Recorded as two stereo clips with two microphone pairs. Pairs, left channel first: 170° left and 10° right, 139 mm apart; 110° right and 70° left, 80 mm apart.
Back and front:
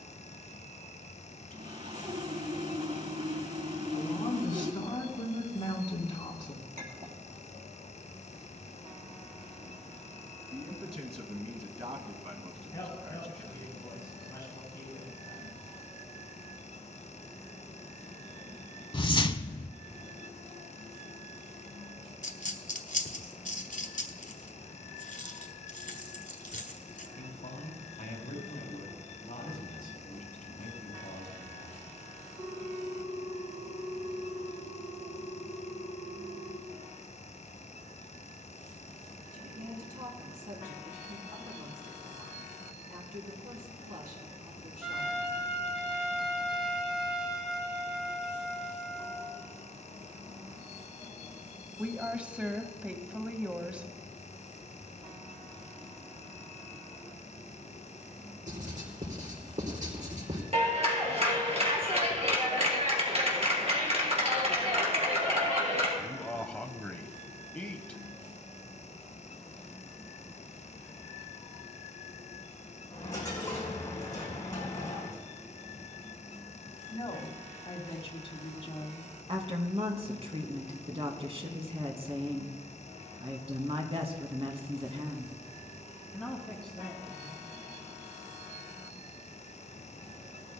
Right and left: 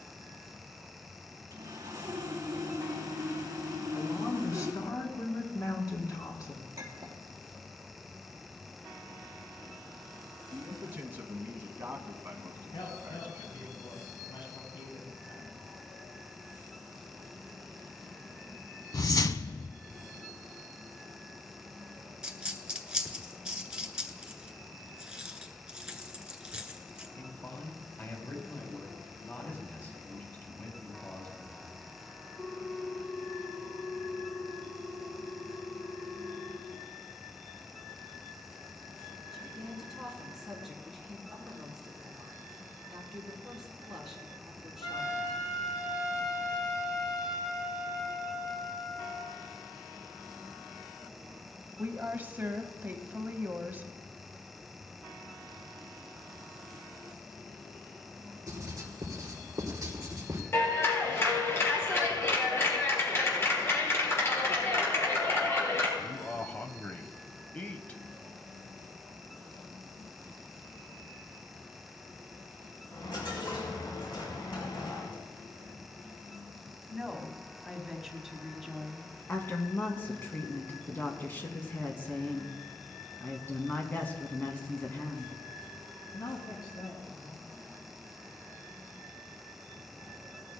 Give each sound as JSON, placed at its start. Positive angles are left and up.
{"t": 1.5, "sound": "sawing", "azimuth_deg": 35, "distance_m": 4.0}
{"t": 3.9, "sound": "a woman speaking", "azimuth_deg": -145, "distance_m": 2.5}
{"t": 6.8, "sound": "a clink", "azimuth_deg": 20, "distance_m": 3.0}
{"t": 10.5, "sound": "a man speaking", "azimuth_deg": 15, "distance_m": 1.9}
{"t": 12.7, "sound": "a man speaking", "azimuth_deg": -125, "distance_m": 6.0}
{"t": 18.9, "sound": "a whoosh", "azimuth_deg": -140, "distance_m": 0.5}
{"t": 22.2, "sound": "a dropped coin", "azimuth_deg": 150, "distance_m": 1.3}
{"t": 27.2, "sound": "a man speaking", "azimuth_deg": -170, "distance_m": 4.5}
{"t": 32.4, "sound": "a ringtone", "azimuth_deg": -55, "distance_m": 4.5}
{"t": 39.3, "sound": "a woman speaking", "azimuth_deg": -15, "distance_m": 3.5}
{"t": 44.8, "sound": "a trumpet", "azimuth_deg": -90, "distance_m": 5.5}
{"t": 51.8, "sound": "a woman speaking", "azimuth_deg": 60, "distance_m": 1.1}
{"t": 58.5, "sound": "writing", "azimuth_deg": 25, "distance_m": 4.0}
{"t": 60.5, "sound": "a clap", "azimuth_deg": -50, "distance_m": 4.0}
{"t": 66.0, "sound": "a man speaking", "azimuth_deg": -130, "distance_m": 0.9}
{"t": 72.9, "sound": "a dropped coin", "azimuth_deg": -125, "distance_m": 5.0}
{"t": 76.9, "sound": "a woman speaking", "azimuth_deg": 150, "distance_m": 1.5}
{"t": 79.3, "sound": "a woman speaking", "azimuth_deg": -45, "distance_m": 1.9}
{"t": 86.1, "sound": "a man speaking", "azimuth_deg": -110, "distance_m": 2.0}